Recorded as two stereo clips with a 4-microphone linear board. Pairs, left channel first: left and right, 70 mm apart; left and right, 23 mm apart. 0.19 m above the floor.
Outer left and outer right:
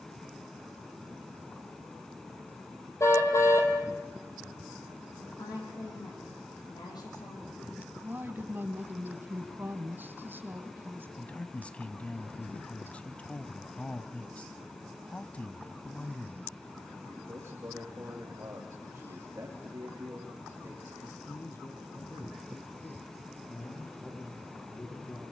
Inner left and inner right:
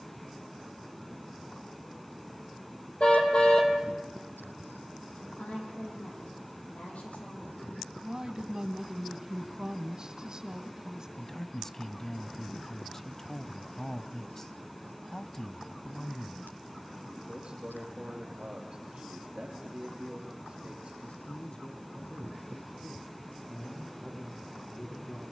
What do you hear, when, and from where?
3.0 s a car horn: 45° left (ahead or behind), 3 m
5.1 s a woman speaking: 75° left (ahead or behind), 9 m
7.8 s a woman speaking: 30° right (ahead or behind), 1.6 m
11.2 s a man speaking: 20° left (ahead or behind), 1.1 m
17.2 s a man speaking: 40° right (ahead or behind), 8 m
21.0 s a man speaking: 45° left (ahead or behind), 1.5 m
23.5 s a man speaking: 35° left (ahead or behind), 7.5 m